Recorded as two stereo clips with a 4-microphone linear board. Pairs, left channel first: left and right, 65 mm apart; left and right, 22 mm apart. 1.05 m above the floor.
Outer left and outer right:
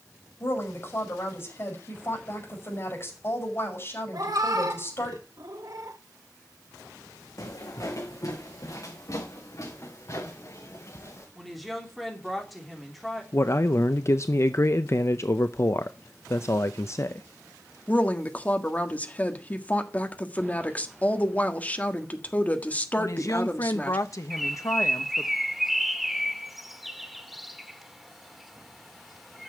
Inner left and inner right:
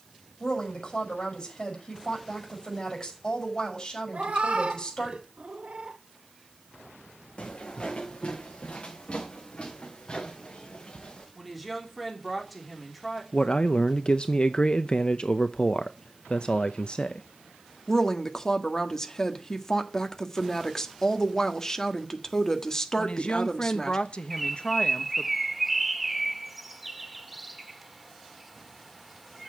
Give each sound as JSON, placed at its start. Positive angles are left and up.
{"t": 0.4, "sound": "a woman speaking", "side_deg": 40, "distance_m": 6.5}
{"t": 4.1, "sound": "a cat meowing", "side_deg": -65, "distance_m": 1.5}
{"t": 7.4, "sound": "footsteps", "side_deg": 60, "distance_m": 4.0}
{"t": 11.3, "sound": "a woman speaking", "side_deg": 0, "distance_m": 3.5}
{"t": 13.3, "sound": "a man speaking", "side_deg": 45, "distance_m": 0.6}
{"t": 17.9, "sound": "a woman speaking", "side_deg": 25, "distance_m": 1.6}
{"t": 23.0, "sound": "a woman speaking", "side_deg": 55, "distance_m": 1.2}
{"t": 24.3, "sound": "a bird", "side_deg": -5, "distance_m": 1.2}